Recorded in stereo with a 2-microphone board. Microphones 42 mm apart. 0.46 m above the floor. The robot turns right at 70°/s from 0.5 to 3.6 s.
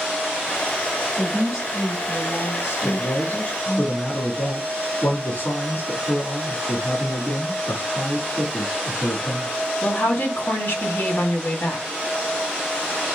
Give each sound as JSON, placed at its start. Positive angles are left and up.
{"t": 1.1, "sound": "a woman speaking", "azimuth_deg": -45, "distance_m": 4.0}
{"t": 2.8, "sound": "a man speaking", "azimuth_deg": 65, "distance_m": 4.0}
{"t": 9.8, "sound": "a woman speaking", "side_deg": 60, "distance_m": 2.5}